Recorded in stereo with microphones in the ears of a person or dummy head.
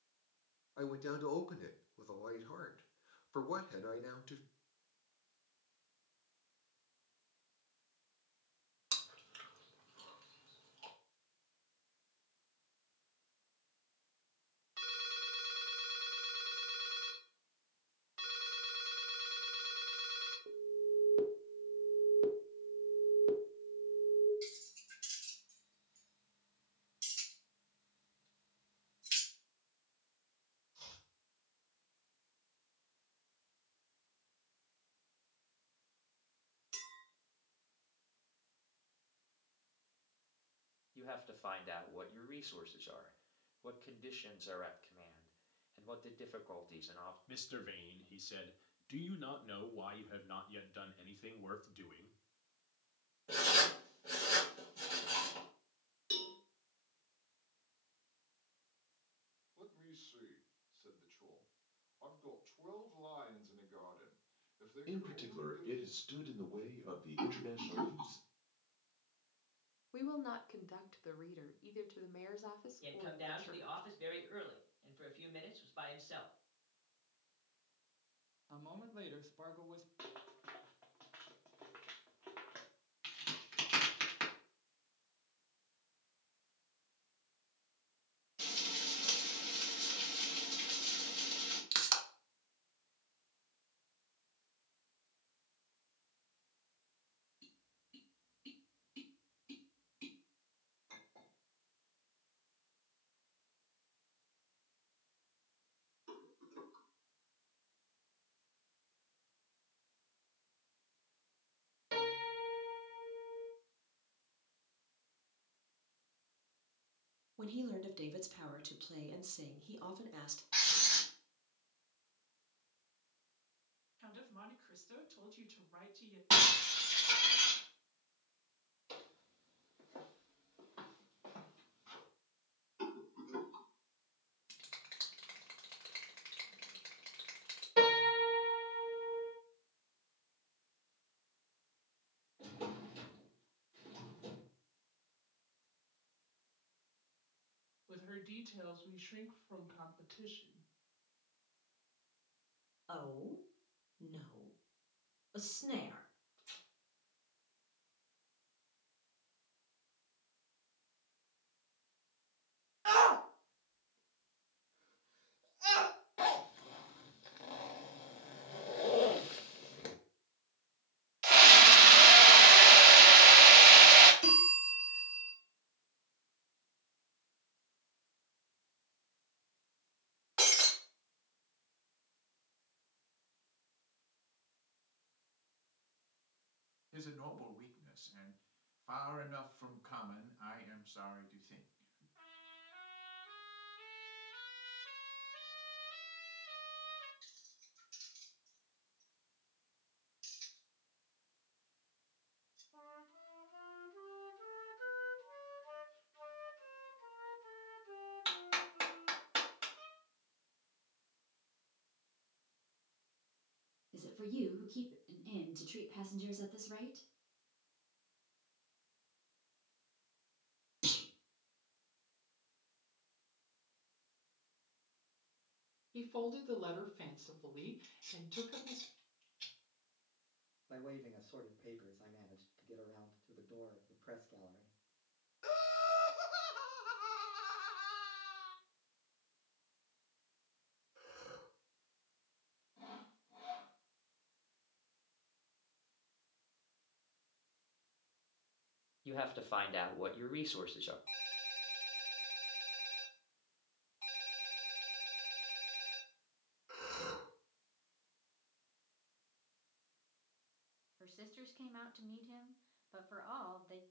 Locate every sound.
0.8 s a man speaking: 65° left (ahead or behind), 0.7 m
8.9 s chewing: 65° right (ahead or behind), 0.6 m
14.8 s a ringtone: 50° right (ahead or behind), 0.9 m
20.5 s an alarm: 50° right (ahead or behind), 0.5 m
24.4 s keys jangling: 65° right (ahead or behind), 1.7 m
30.8 s chopping: 55° right (ahead or behind), 1.6 m
36.7 s a clink: 75° right (ahead or behind), 1.5 m
41.0 s a man speaking: 10° left (ahead or behind), 0.7 m
47.3 s a man speaking: 75° left (ahead or behind), 0.8 m
53.3 s writing: 50° right (ahead or behind), 2.5 m
56.1 s a cowbell: 55° right (ahead or behind), 0.8 m
59.6 s a man speaking: 55° right (ahead or behind), 2 m
64.9 s a man speaking: 35° right (ahead or behind), 1.1 m
67.2 s a rattle: 55° right (ahead or behind), 2.5 m
69.9 s a woman speaking: 55° left (ahead or behind), 0.5 m
72.8 s a man speaking: 65° right (ahead or behind), 2.5 m
78.5 s a man speaking: 10° right (ahead or behind), 0.6 m
80.0 s a rattle: 20° right (ahead or behind), 0.5 m
83.0 s a crack: 55° right (ahead or behind), 1.2 m
88.4 s frying: 45° right (ahead or behind), 2.0 m
91.7 s a pop: 60° right (ahead or behind), 0.8 m
97.4 s tapping: 50° right (ahead or behind), 2.5 m
100.9 s a clink: 70° right (ahead or behind), 2.5 m
106.1 s a rattle: 75° right (ahead or behind), 2 m
111.9 s a piano: 50° right (ahead or behind), 1.0 m
117.4 s a woman speaking: 60° right (ahead or behind), 1.1 m
120.5 s writing: 30° right (ahead or behind), 1.1 m
124.0 s a woman speaking: 70° right (ahead or behind), 1.8 m
126.3 s breaking glass: 35° right (ahead or behind), 1.9 m
128.9 s footsteps: 50° right (ahead or behind), 2 m; by 132.1 s 40° right (ahead or behind), 2.5 m
132.8 s a rattle: 50° right (ahead or behind), 2.0 m
134.5 s a finger snap: 20° right (ahead or behind), 0.9 m
137.8 s a piano: 50° right (ahead or behind), 1.9 m
142.4 s a drawer: 25° right (ahead or behind), 1.3 m
147.9 s a woman speaking: 65° right (ahead or behind), 2.5 m
152.9 s a woman speaking: 20° right (ahead or behind), 1.0 m
156.4 s tearing paper: 55° right (ahead or behind), 1.2 m
162.8 s a shout: 40° right (ahead or behind), 0.5 m
166.2 s a zipper: 40° left (ahead or behind), 0.6 m
171.2 s a scream: 40° right (ahead or behind), 1.1 m
174.2 s a bell: 50° right (ahead or behind), 0.8 m
180.4 s breaking glass: 5° right (ahead or behind), 1.6 m
186.9 s a man speaking: 70° right (ahead or behind), 1.2 m
192.2 s a trumpet: 35° right (ahead or behind), 1.5 m
197.2 s keys jangling: 75° right (ahead or behind), 2 m
202.7 s a flute: 55° right (ahead or behind), 1.2 m
208.2 s a clap: 35° right (ahead or behind), 1.4 m
209.8 s a violin: 80° right, 2.5 m
213.9 s a woman speaking: 85° right, 1.1 m
220.8 s a clunk: 85° right, 1.7 m
225.9 s a woman speaking: 40° right (ahead or behind), 2 m
227.8 s tape being pulled: 40° right (ahead or behind), 1.6 m
230.7 s a man speaking: 45° right (ahead or behind), 2.5 m
235.4 s laughter: 65° left (ahead or behind), 0.6 m
240.9 s breathing: 75° right (ahead or behind), 2.5 m
242.8 s sawing: 20° left (ahead or behind), 0.9 m
249.1 s a man speaking: 20° left (ahead or behind), 0.6 m
251.1 s a ringtone: 35° right (ahead or behind), 1.2 m
256.7 s breathing: 70° right (ahead or behind), 2.0 m
261.0 s a woman speaking: 20° right (ahead or behind), 0.6 m